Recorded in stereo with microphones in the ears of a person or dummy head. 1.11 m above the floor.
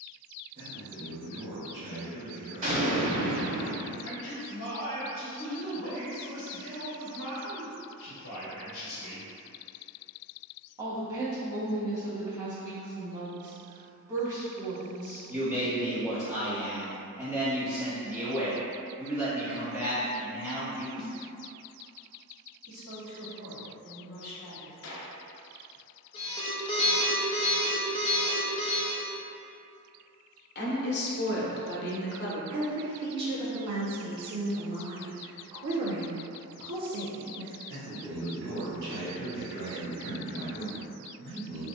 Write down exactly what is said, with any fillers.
I took Maya to clear the way for us to get off the ground, she cried anxiously. All the pent loneliness of the past weeks and months burst forth in a You made me what I am, and then you sent me away. You let me come back, and now you. He spoke to a point, then he rushed back again. Emma is spoiled by being the clever one. Every feature of the landscape seemed alive, quivering, pulsating with. That was the mood Gordon chatted earlier after I had returned to my room. Lightning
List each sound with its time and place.
0.6 s a man speaking: 20° right (ahead or behind), 1.6 m
2.6 s an explosion: 40° right (ahead or behind), 1.7 m
4.0 s a man speaking: 65° left (ahead or behind), 1.0 m
10.8 s a woman speaking: 10° right (ahead or behind), 1.0 m
15.3 s a man speaking: 5° right (ahead or behind), 1.6 m
21.0 s a snare drum: 5° left (ahead or behind), 0.8 m
22.7 s a woman speaking: 5° left (ahead or behind), 1.8 m
24.8 s a gunshot: 70° left (ahead or behind), 0.8 m
26.1 s an alarm: 30° left (ahead or behind), 0.7 m
30.6 s a woman speaking: 55° left (ahead or behind), 0.9 m
32.5 s a woman speaking: 65° right (ahead or behind), 0.6 m
37.7 s a man speaking: 60° right (ahead or behind), 1.4 m